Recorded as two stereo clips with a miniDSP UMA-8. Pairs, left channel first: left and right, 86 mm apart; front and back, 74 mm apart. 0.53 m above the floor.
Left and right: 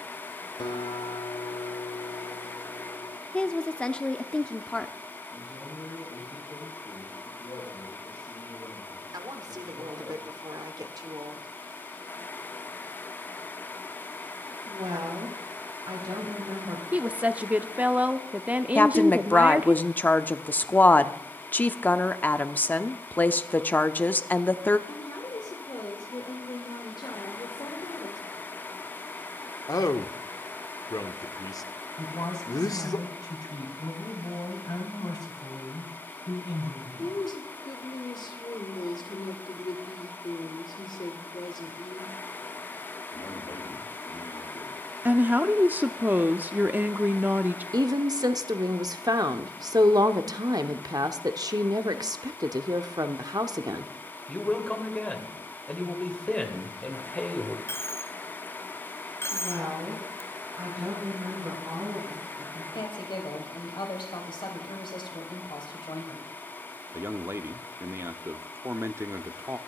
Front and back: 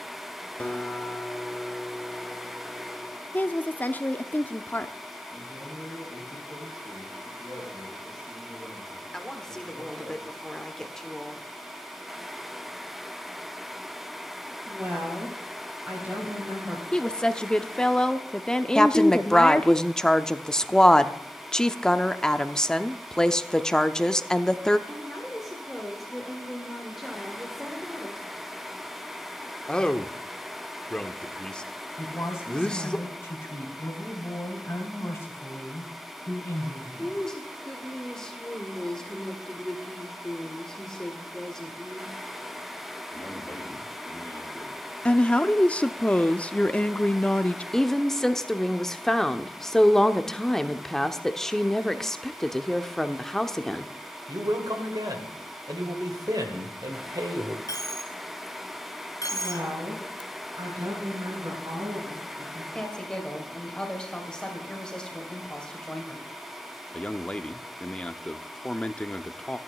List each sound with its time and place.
0.6 s a guitar: 70° left, 1.5 m
3.3 s a woman speaking: 25° left, 0.8 m
5.3 s a man speaking: 95° left, 5.5 m
9.1 s a woman speaking: 80° right, 1.5 m
14.7 s a woman speaking: 120° right, 3.5 m
16.9 s a woman speaking: 55° right, 0.7 m
18.8 s a woman speaking: 65° left, 0.6 m
24.9 s a woman speaking: 95° left, 2 m
29.7 s a man speaking: 75° left, 1.0 m
32.0 s a woman speaking: 55° left, 4 m
37.0 s a woman speaking: 80° left, 1.9 m
43.1 s a man speaking: 65° left, 8.5 m
45.0 s a woman speaking: 50° right, 0.7 m
47.7 s a woman speaking: 80° right, 0.9 m
54.3 s a man speaking: 165° left, 2.5 m
57.7 s a dropped coin: 30° left, 0.9 m
59.3 s a woman speaking: 140° right, 5 m
62.7 s a woman speaking: 80° left, 3 m
66.9 s a man speaking: 60° right, 0.7 m